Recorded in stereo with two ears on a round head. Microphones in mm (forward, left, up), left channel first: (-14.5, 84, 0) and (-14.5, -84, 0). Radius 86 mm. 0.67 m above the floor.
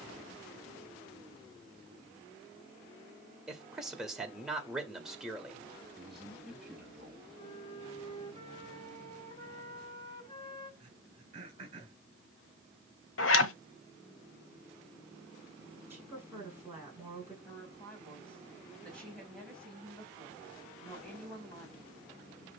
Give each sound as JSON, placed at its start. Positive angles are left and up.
{"t": 3.5, "sound": "a man speaking", "side_deg": -5, "distance_m": 2.0}
{"t": 6.0, "sound": "a man speaking", "side_deg": 0, "distance_m": 3.5}
{"t": 7.4, "sound": "a flute", "side_deg": 30, "distance_m": 3.0}
{"t": 10.8, "sound": "throat clearing", "side_deg": -25, "distance_m": 3.5}
{"t": 13.2, "sound": "a zipper", "side_deg": 70, "distance_m": 1.2}
{"t": 15.9, "sound": "a woman speaking", "side_deg": -10, "distance_m": 5.0}
{"t": 17.4, "sound": "a woman speaking", "side_deg": 5, "distance_m": 4.0}